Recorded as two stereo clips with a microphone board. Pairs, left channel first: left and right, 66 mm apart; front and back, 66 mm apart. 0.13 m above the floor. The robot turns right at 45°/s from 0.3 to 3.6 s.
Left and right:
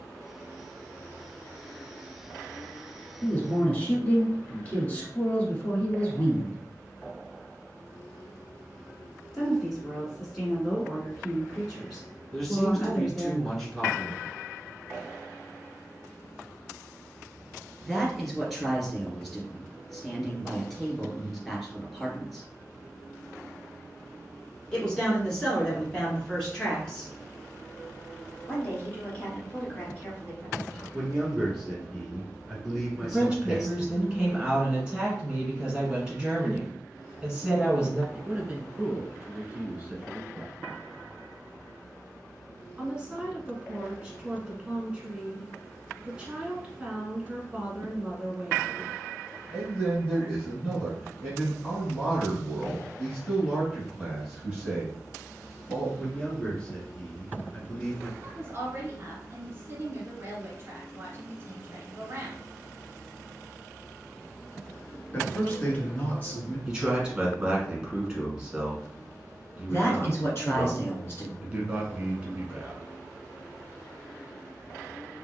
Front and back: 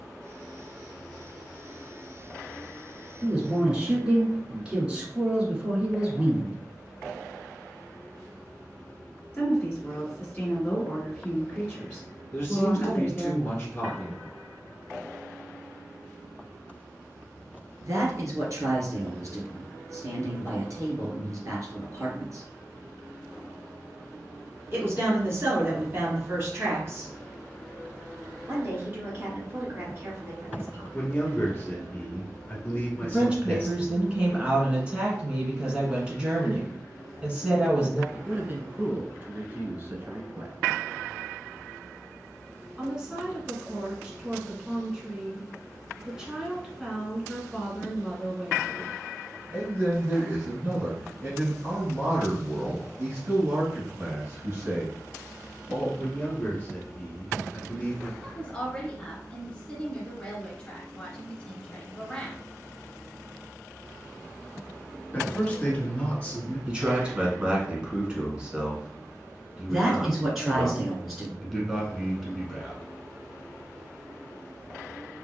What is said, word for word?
He was born shooting and killed squirrels before he was weaned. Some of these worlds sustain a low order of human creatures. There seems to be too much talking. That is what Trisdale was doing, standing by a table in his bachelor apartments. It was down in the cellar that we found the first tracks. One day he drew a cabinet photograph carefully from his pocket. When younger, said he, I believe my French papers then came out and attacked me because I went to Germany and said I was not. It would have been cruel to refuse such a request. On the side of the porch toward the plum tree, the child found her father and mother waiting. And then there is another, and in our modern world, a still larger class who say, oh, when younger, said he, I believe it was already up and was sitting near the railway tracks watching the team try to go round. At first they did not submit. He tried to mathematically prove to himself. That is what Trisdale was doing. It did not need to be bad.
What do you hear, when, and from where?
3.2 s a man speaking: 105° left, 1.2 m; by 6.6 s 125° left, 1.2 m
9.3 s a woman speaking: 5° left, 1.6 m
12.3 s a man speaking: 5° left, 1.3 m
17.8 s a man speaking: 175° left, 1.8 m
24.7 s a man speaking: 165° left, 2.0 m
28.5 s a woman speaking: 150° left, 1.7 m
30.9 s a man speaking: straight ahead, 1.4 m
33.0 s a woman speaking: 145° right, 1.7 m
38.1 s a man speaking: 150° right, 1.3 m
42.8 s a woman speaking: 125° right, 1.0 m
49.5 s a man speaking: 165° left, 1.8 m
56.0 s a man speaking: 30° left, 1.4 m
58.2 s a woman speaking: 65° right, 1.3 m
65.1 s a man speaking: 50° left, 1.2 m
66.7 s a man speaking: 140° right, 1.1 m
69.7 s a man speaking: 95° left, 1.3 m
71.4 s a man speaking: 95° right, 1.1 m